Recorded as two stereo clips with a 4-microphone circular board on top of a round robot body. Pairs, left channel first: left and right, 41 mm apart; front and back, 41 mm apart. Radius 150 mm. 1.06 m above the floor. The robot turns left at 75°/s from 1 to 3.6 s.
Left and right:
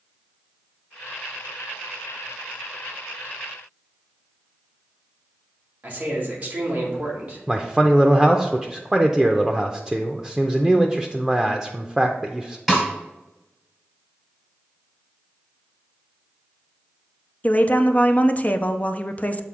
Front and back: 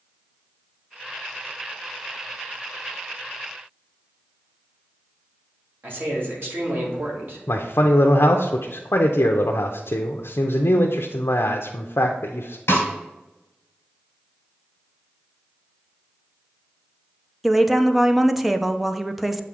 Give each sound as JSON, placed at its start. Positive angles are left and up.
{"t": 5.8, "sound": "a man speaking", "azimuth_deg": -145, "distance_m": 2.5}
{"t": 7.5, "sound": "a man speaking", "azimuth_deg": -5, "distance_m": 0.5}
{"t": 12.7, "sound": "a snare drum", "azimuth_deg": 0, "distance_m": 1.0}
{"t": 17.4, "sound": "a woman speaking", "azimuth_deg": 95, "distance_m": 0.8}